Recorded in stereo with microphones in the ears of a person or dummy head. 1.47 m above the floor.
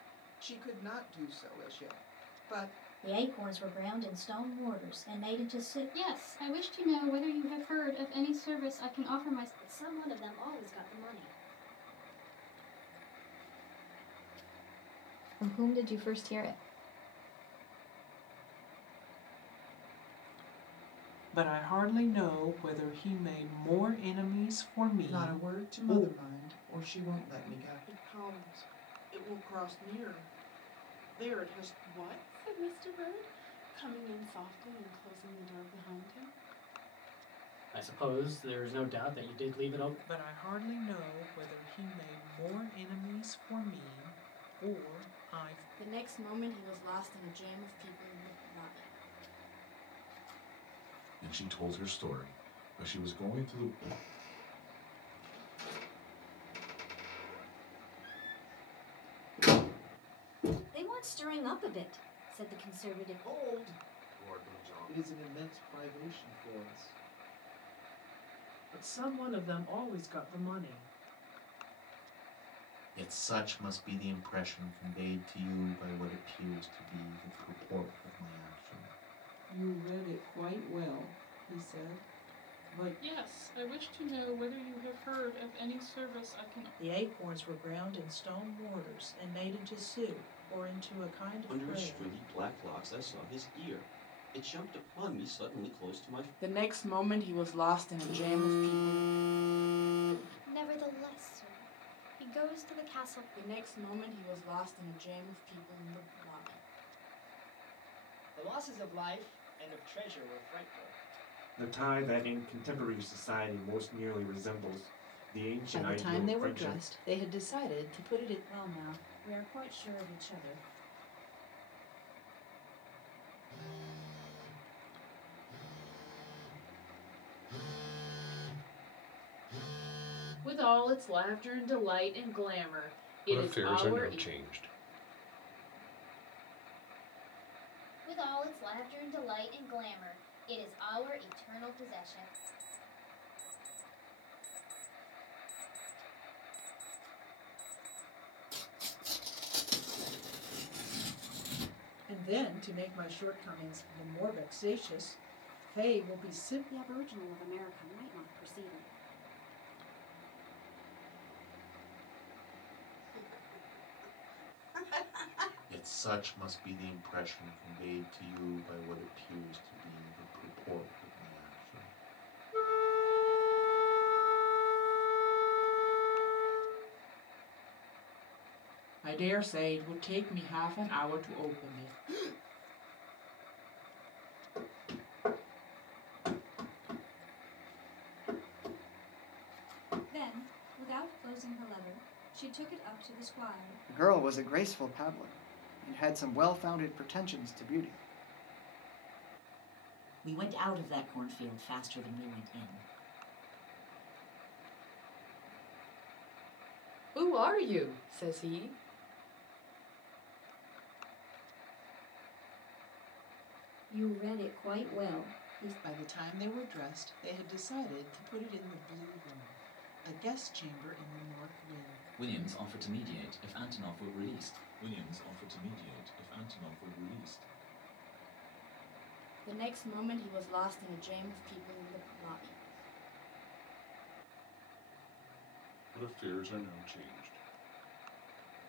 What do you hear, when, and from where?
0.4 s a woman speaking: 5° right (ahead or behind), 1.1 m
3.0 s a woman speaking: 35° right (ahead or behind), 1.0 m
5.9 s a woman speaking: 20° right (ahead or behind), 1.5 m
9.6 s a woman speaking: 30° right (ahead or behind), 1.3 m
15.4 s a woman speaking: 20° left (ahead or behind), 0.5 m
21.3 s a woman speaking: 75° left (ahead or behind), 0.8 m
25.1 s a woman speaking: 60° right (ahead or behind), 1.2 m
27.9 s a woman speaking: 10° right (ahead or behind), 0.9 m
31.9 s a woman speaking: 10° left (ahead or behind), 0.8 m
37.7 s a man speaking: 20° right (ahead or behind), 1.0 m
40.1 s a woman speaking: 65° left (ahead or behind), 0.6 m
45.8 s a woman speaking: 55° right (ahead or behind), 0.9 m
51.2 s a man speaking: 25° right (ahead or behind), 1.9 m
53.8 s a door slam: 40° right (ahead or behind), 1.0 m
60.7 s a woman speaking: 20° right (ahead or behind), 1.3 m
63.2 s a man speaking: 15° right (ahead or behind), 1.1 m
64.9 s a man speaking: 50° right (ahead or behind), 1.2 m
68.7 s a woman speaking: 50° right (ahead or behind), 1.3 m
73.0 s a man speaking: 55° right (ahead or behind), 1.5 m
79.5 s a woman speaking: 75° right (ahead or behind), 1.0 m
83.0 s a woman speaking: 50° right (ahead or behind), 0.9 m
86.8 s a woman speaking: 40° right (ahead or behind), 0.9 m
91.5 s a man speaking: 30° right (ahead or behind), 1.4 m
96.4 s a woman speaking: 10° left (ahead or behind), 0.6 m
98.0 s a phone buzzing: 40° right (ahead or behind), 1.2 m
100.5 s a woman speaking: 80° left, 0.7 m
103.3 s a woman speaking: 35° right (ahead or behind), 1.5 m
108.4 s a man speaking: 35° right (ahead or behind), 1.0 m
111.6 s a man speaking: 55° right (ahead or behind), 1.0 m
115.7 s a woman speaking: 40° left (ahead or behind), 0.6 m
118.5 s a woman speaking: 45° right (ahead or behind), 1.2 m
123.5 s a phone buzzing: 70° right (ahead or behind), 1.3 m
130.4 s a woman speaking: 30° right (ahead or behind), 1.5 m
133.3 s a man speaking: 5° right (ahead or behind), 0.8 m
138.1 s a woman speaking: 20° left (ahead or behind), 0.9 m
142.3 s an alarm clock: 5° left (ahead or behind), 0.8 m
148.5 s tearing paper: 75° right (ahead or behind), 1.6 m
152.1 s a woman speaking: 70° right (ahead or behind), 1.4 m
156.7 s a woman speaking: 20° right (ahead or behind), 1.7 m
163.1 s laughter: 60° right (ahead or behind), 1.7 m
165.7 s a man speaking: 30° right (ahead or behind), 1.7 m
172.5 s a flute: 50° right (ahead or behind), 1.1 m
179.0 s a woman speaking: 25° right (ahead or behind), 2 m
182.1 s a gasp: 50° right (ahead or behind), 1.3 m
184.6 s knocking: 25° right (ahead or behind), 1.1 m
190.1 s a woman speaking: 45° right (ahead or behind), 1.1 m
193.9 s a man speaking: 40° left (ahead or behind), 0.6 m
200.2 s a man speaking: 75° right (ahead or behind), 1.3 m
207.2 s a woman speaking: 5° right (ahead or behind), 0.7 m
213.9 s a woman speaking: 45° right (ahead or behind), 1.5 m
215.8 s a woman speaking: 45° right (ahead or behind), 0.8 m
222.2 s a man speaking: 15° right (ahead or behind), 1.3 m
224.8 s a man speaking: 25° right (ahead or behind), 1.6 m
229.5 s a woman speaking: 45° right (ahead or behind), 0.8 m
235.9 s a man speaking: 45° right (ahead or behind), 1.3 m